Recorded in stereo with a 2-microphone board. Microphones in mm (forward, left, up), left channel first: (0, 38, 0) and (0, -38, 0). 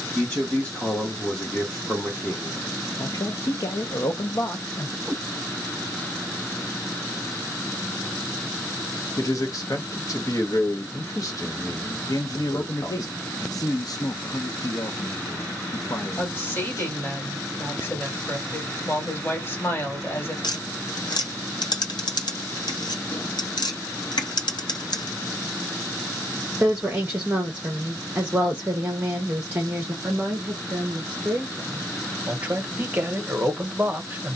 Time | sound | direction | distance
0.1 | a man speaking | 15° left (ahead or behind) | 1.2 m
3.0 | a man speaking | 60° left (ahead or behind) | 0.6 m
5.0 | a cat meowing | 5° left (ahead or behind) | 1.0 m
9.2 | a man speaking | 45° left (ahead or behind) | 0.8 m
12.1 | a man speaking | 55° left (ahead or behind) | 0.6 m
16.2 | a woman speaking | 30° left (ahead or behind) | 1.8 m
20.4 | tapping | 70° left (ahead or behind) | 0.7 m
26.6 | a woman speaking | 20° right (ahead or behind) | 0.9 m
30.0 | a woman speaking | 35° right (ahead or behind) | 0.6 m
32.3 | a man speaking | 25° right (ahead or behind) | 0.9 m